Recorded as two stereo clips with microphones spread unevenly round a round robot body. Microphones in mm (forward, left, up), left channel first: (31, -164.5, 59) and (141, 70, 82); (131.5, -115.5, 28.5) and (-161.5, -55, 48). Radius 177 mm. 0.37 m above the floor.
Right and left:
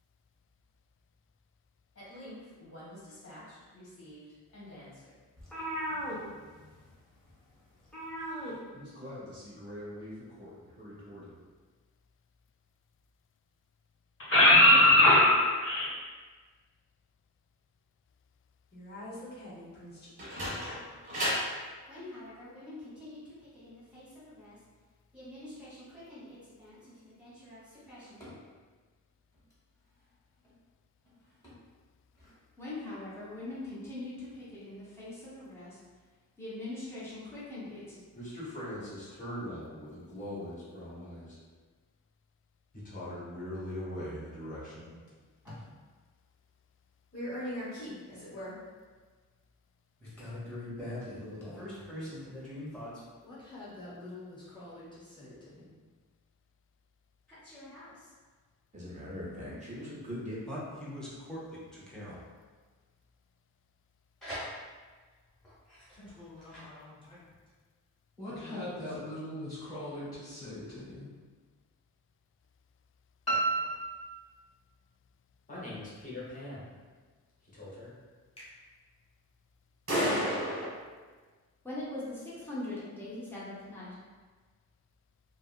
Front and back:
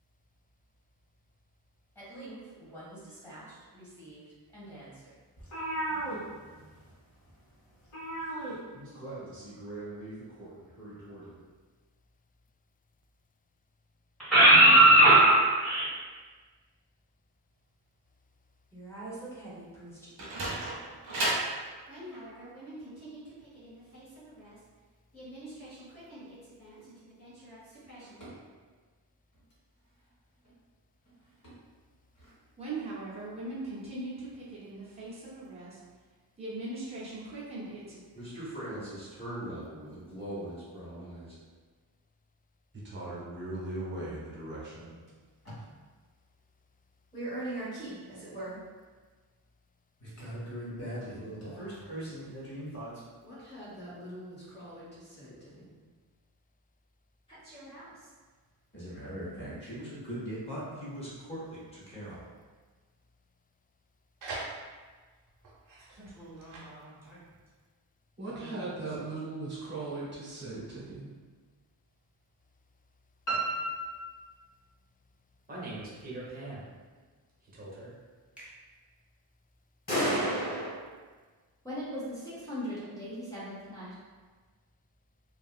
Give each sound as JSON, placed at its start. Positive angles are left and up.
{"t": 1.9, "sound": "a woman speaking", "azimuth_deg": -90, "distance_m": 1.9}
{"t": 5.4, "sound": "a cat meowing", "azimuth_deg": -30, "distance_m": 1.0}
{"t": 8.7, "sound": "a man speaking", "azimuth_deg": 80, "distance_m": 1.3}
{"t": 14.2, "sound": "a scream", "azimuth_deg": -100, "distance_m": 2.0}
{"t": 18.7, "sound": "a woman speaking", "azimuth_deg": -90, "distance_m": 1.2}
{"t": 20.2, "sound": "a sliding door", "azimuth_deg": 125, "distance_m": 0.7}
{"t": 21.9, "sound": "a woman speaking", "azimuth_deg": -25, "distance_m": 1.9}
{"t": 28.0, "sound": "a drawer", "azimuth_deg": -40, "distance_m": 1.7}
{"t": 32.6, "sound": "a woman speaking", "azimuth_deg": -155, "distance_m": 0.9}
{"t": 38.1, "sound": "a man speaking", "azimuth_deg": -70, "distance_m": 1.9}
{"t": 42.7, "sound": "a man speaking", "azimuth_deg": -150, "distance_m": 1.1}
{"t": 45.1, "sound": "tape being pulled", "azimuth_deg": -25, "distance_m": 1.9}
{"t": 47.1, "sound": "a woman speaking", "azimuth_deg": -80, "distance_m": 1.7}
{"t": 50.0, "sound": "a man speaking", "azimuth_deg": -35, "distance_m": 1.8}
{"t": 51.4, "sound": "a man speaking", "azimuth_deg": -35, "distance_m": 1.8}
{"t": 53.2, "sound": "a woman speaking", "azimuth_deg": -50, "distance_m": 1.3}
{"t": 57.3, "sound": "a woman speaking", "azimuth_deg": -50, "distance_m": 1.4}
{"t": 58.7, "sound": "a man speaking", "azimuth_deg": 5, "distance_m": 1.2}
{"t": 60.5, "sound": "a man speaking", "azimuth_deg": -40, "distance_m": 0.9}
{"t": 64.2, "sound": "tearing paper", "azimuth_deg": 160, "distance_m": 0.8}
{"t": 65.9, "sound": "a man speaking", "azimuth_deg": -110, "distance_m": 1.0}
{"t": 68.2, "sound": "a woman speaking", "azimuth_deg": -170, "distance_m": 1.4}
{"t": 73.3, "sound": "a piano", "azimuth_deg": -30, "distance_m": 1.7}
{"t": 75.5, "sound": "a man speaking", "azimuth_deg": -140, "distance_m": 1.0}
{"t": 78.4, "sound": "a finger snap", "azimuth_deg": -100, "distance_m": 0.9}
{"t": 79.9, "sound": "a clap", "azimuth_deg": 40, "distance_m": 1.6}
{"t": 81.7, "sound": "a woman speaking", "azimuth_deg": -60, "distance_m": 0.9}